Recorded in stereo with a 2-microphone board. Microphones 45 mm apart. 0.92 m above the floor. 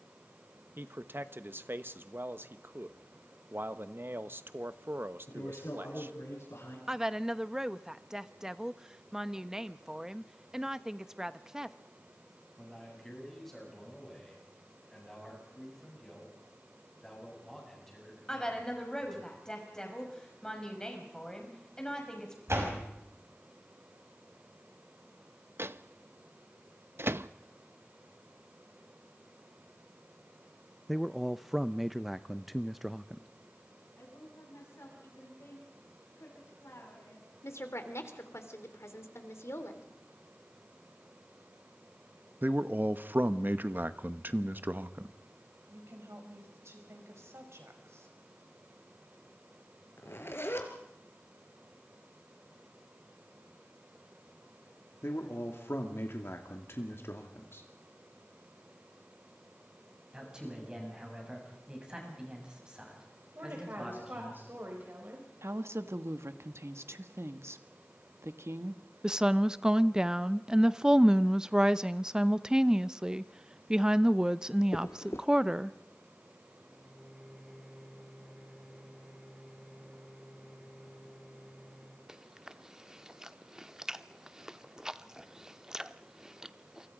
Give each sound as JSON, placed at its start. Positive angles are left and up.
{"t": 0.8, "sound": "a man speaking", "side_deg": -55, "distance_m": 1.1}
{"t": 5.3, "sound": "a man speaking", "side_deg": 75, "distance_m": 10.0}
{"t": 6.9, "sound": "a woman speaking", "side_deg": -10, "distance_m": 0.9}
{"t": 12.6, "sound": "a man speaking", "side_deg": 5, "distance_m": 8.5}
{"t": 18.3, "sound": "a woman speaking", "side_deg": 15, "distance_m": 5.5}
{"t": 22.5, "sound": "a door slam", "side_deg": -75, "distance_m": 5.5}
{"t": 25.6, "sound": "a microwave", "side_deg": -60, "distance_m": 0.6}
{"t": 30.9, "sound": "a man speaking", "side_deg": 0, "distance_m": 0.5}
{"t": 34.0, "sound": "a woman speaking", "side_deg": 80, "distance_m": 9.0}
{"t": 37.4, "sound": "a woman speaking", "side_deg": 80, "distance_m": 3.0}
{"t": 42.4, "sound": "a man speaking", "side_deg": -45, "distance_m": 1.0}
{"t": 45.7, "sound": "a woman speaking", "side_deg": -75, "distance_m": 4.5}
{"t": 50.0, "sound": "a zipper", "side_deg": 60, "distance_m": 3.0}
{"t": 55.0, "sound": "a man speaking", "side_deg": 65, "distance_m": 2.5}
{"t": 60.1, "sound": "a man speaking", "side_deg": -20, "distance_m": 7.5}
{"t": 63.4, "sound": "a woman speaking", "side_deg": -50, "distance_m": 5.5}
{"t": 65.4, "sound": "a woman speaking", "side_deg": -75, "distance_m": 1.2}
{"t": 69.0, "sound": "a woman speaking", "side_deg": -15, "distance_m": 0.7}
{"t": 74.7, "sound": "a dropped coin", "side_deg": 75, "distance_m": 0.8}
{"t": 76.5, "sound": "a microwave", "side_deg": 0, "distance_m": 6.0}
{"t": 82.1, "sound": "chewing", "side_deg": -15, "distance_m": 0.7}